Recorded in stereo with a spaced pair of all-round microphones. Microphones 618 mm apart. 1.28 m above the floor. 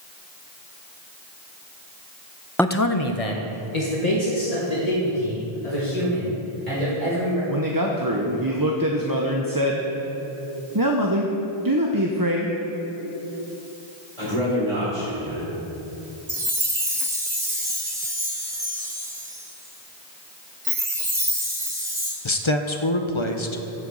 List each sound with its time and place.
2.6 s a man speaking: centre (ahead or behind), 0.7 m; by 7.4 s 70° left (ahead or behind), 6.5 m
7.5 s a man speaking: 30° right (ahead or behind), 0.9 m
14.2 s a man speaking: 65° right (ahead or behind), 4.5 m
16.3 s a chime: 60° right (ahead or behind), 1.8 m
22.2 s a man speaking: 45° left (ahead or behind), 1.0 m